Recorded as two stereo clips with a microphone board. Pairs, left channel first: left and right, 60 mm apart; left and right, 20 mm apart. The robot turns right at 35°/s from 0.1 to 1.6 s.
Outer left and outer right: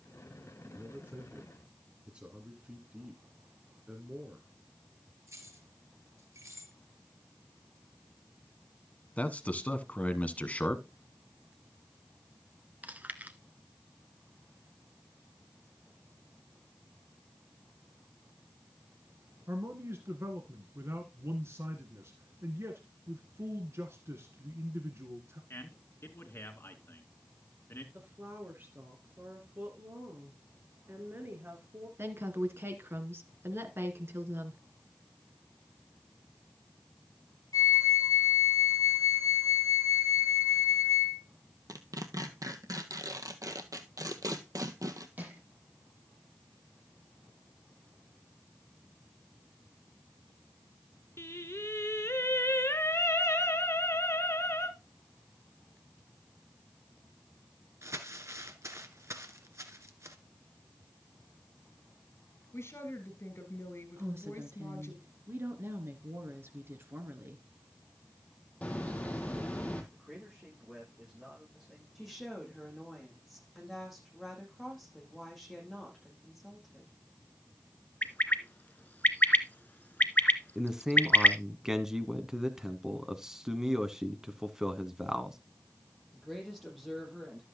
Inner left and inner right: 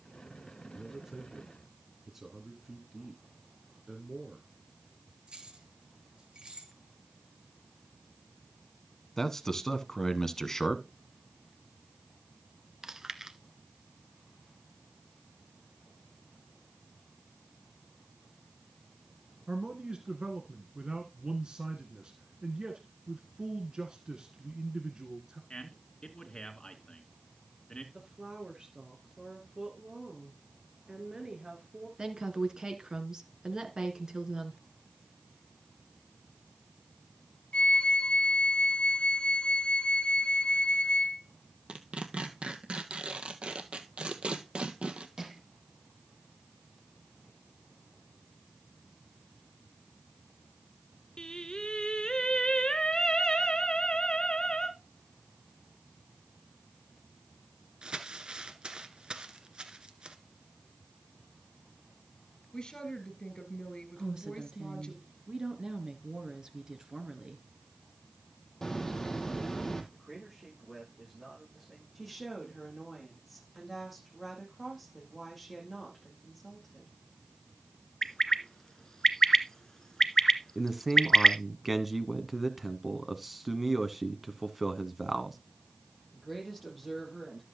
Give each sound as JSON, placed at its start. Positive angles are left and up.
{"t": 0.7, "sound": "a man speaking", "side_deg": -35, "distance_m": 1.9}
{"t": 5.3, "sound": "keys jangling", "side_deg": -60, "distance_m": 2.5}
{"t": 9.2, "sound": "a man speaking", "side_deg": 25, "distance_m": 1.0}
{"t": 12.8, "sound": "chewing", "side_deg": -25, "distance_m": 0.9}
{"t": 19.5, "sound": "a man speaking", "side_deg": -50, "distance_m": 1.5}
{"t": 25.5, "sound": "a man speaking", "side_deg": 45, "distance_m": 2.0}
{"t": 27.9, "sound": "a woman speaking", "side_deg": -40, "distance_m": 2.5}
{"t": 32.0, "sound": "a woman speaking", "side_deg": -45, "distance_m": 2.0}
{"t": 37.5, "sound": "a flute", "side_deg": 80, "distance_m": 0.9}
{"t": 41.7, "sound": "tearing paper", "side_deg": -75, "distance_m": 1.3}
{"t": 45.2, "sound": "crushing", "side_deg": -30, "distance_m": 6.0}
{"t": 51.2, "sound": "singing", "side_deg": 50, "distance_m": 0.9}
{"t": 57.8, "sound": "crumpling", "side_deg": -55, "distance_m": 1.4}
{"t": 62.5, "sound": "a woman speaking", "side_deg": 45, "distance_m": 2.5}
{"t": 64.0, "sound": "a woman speaking", "side_deg": -40, "distance_m": 2.0}
{"t": 68.6, "sound": "a hiss", "side_deg": 25, "distance_m": 2.0}
{"t": 69.9, "sound": "a man speaking", "side_deg": -10, "distance_m": 9.0}
{"t": 72.0, "sound": "a woman speaking", "side_deg": 0, "distance_m": 6.5}
{"t": 78.0, "sound": "a bird", "side_deg": 30, "distance_m": 0.8}
{"t": 80.5, "sound": "a man speaking", "side_deg": -10, "distance_m": 1.1}
{"t": 86.1, "sound": "a woman speaking", "side_deg": 0, "distance_m": 4.5}